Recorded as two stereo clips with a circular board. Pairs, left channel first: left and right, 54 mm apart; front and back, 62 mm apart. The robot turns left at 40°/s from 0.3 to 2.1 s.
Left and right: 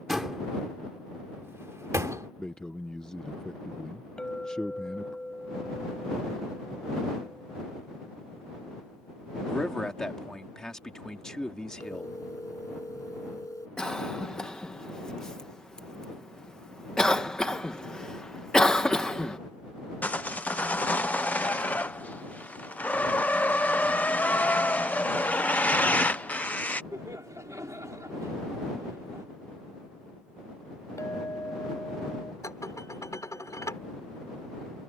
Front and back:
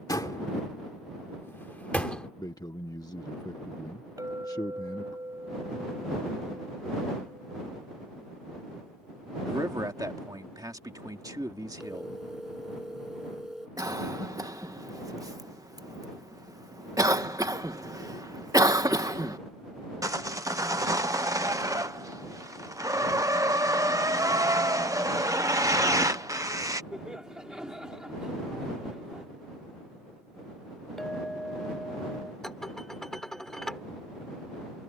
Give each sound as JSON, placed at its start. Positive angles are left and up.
{"t": 0.1, "sound": "a door slam", "azimuth_deg": -5}
{"t": 2.4, "sound": "a man speaking", "azimuth_deg": 10}
{"t": 4.2, "sound": "a clink", "azimuth_deg": 165}
{"t": 9.5, "sound": "a man speaking", "azimuth_deg": 170}
{"t": 11.8, "sound": "a phone ringing", "azimuth_deg": 95}
{"t": 13.8, "sound": "a cough", "azimuth_deg": 165}
{"t": 20.0, "sound": "sawing", "azimuth_deg": 150}
{"t": 26.9, "sound": "laughter", "azimuth_deg": -100}
{"t": 31.0, "sound": "a clink", "azimuth_deg": 85}
{"t": 32.4, "sound": "dishes clattering", "azimuth_deg": 85}